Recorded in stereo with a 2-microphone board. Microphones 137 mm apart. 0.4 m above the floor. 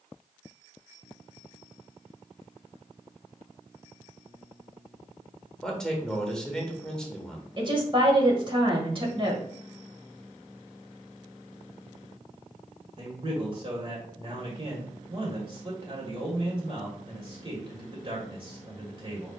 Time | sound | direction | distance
5.6 | a man speaking | 5° left (ahead or behind) | 1.1 m
7.6 | a woman speaking | 40° right (ahead or behind) | 1.4 m
13.0 | a man speaking | 40° right (ahead or behind) | 1.8 m